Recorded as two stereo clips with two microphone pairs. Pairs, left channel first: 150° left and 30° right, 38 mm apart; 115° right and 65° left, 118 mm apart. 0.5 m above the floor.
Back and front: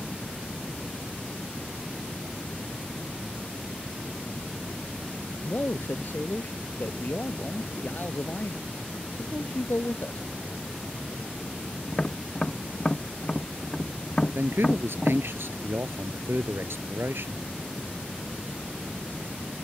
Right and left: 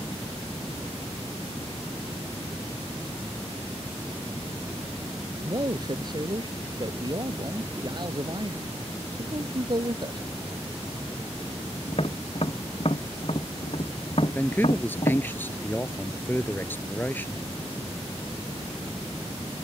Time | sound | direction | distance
5.4 | a man speaking | 115° left | ?
11.9 | tapping | 145° right | ?
14.3 | a man speaking | 40° right | ?